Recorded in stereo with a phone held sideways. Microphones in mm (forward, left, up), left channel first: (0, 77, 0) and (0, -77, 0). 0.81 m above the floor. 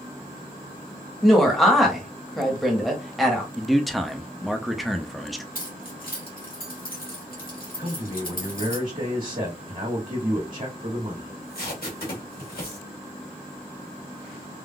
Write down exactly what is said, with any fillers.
Nor I, cried Brenda, at a... In due time, Mark returned from his... Come to me when your marriage day is set, and I will give you a check for the money.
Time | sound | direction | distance
1.2 | a woman speaking | centre (ahead or behind) | 1.2 m
3.6 | a man speaking | centre (ahead or behind) | 0.6 m
5.5 | keys jangling | 70° left (ahead or behind) | 1.6 m
7.8 | a man speaking | 50° right (ahead or behind) | 1.6 m
11.3 | tape being pulled | 80° left | 1.6 m